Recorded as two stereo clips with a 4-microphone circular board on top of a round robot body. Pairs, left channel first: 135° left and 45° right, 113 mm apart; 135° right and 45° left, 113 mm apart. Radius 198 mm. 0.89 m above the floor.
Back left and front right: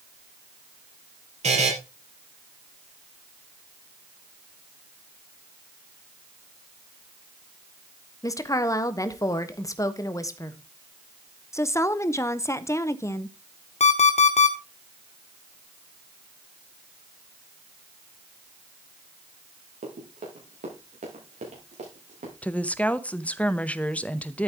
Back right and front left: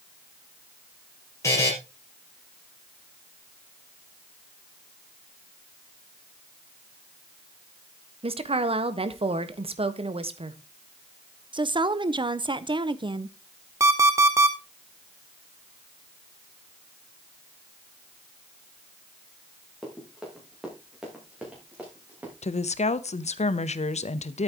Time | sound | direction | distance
1.4 | a buzzer | 70° right | 4.5 m
8.2 | a woman speaking | 75° left | 1.6 m
11.5 | a woman speaking | 75° left | 1.2 m
13.8 | an alarm clock | 110° left | 1.4 m
19.8 | running footsteps | 45° right | 6.5 m
22.4 | a woman speaking | 145° right | 0.9 m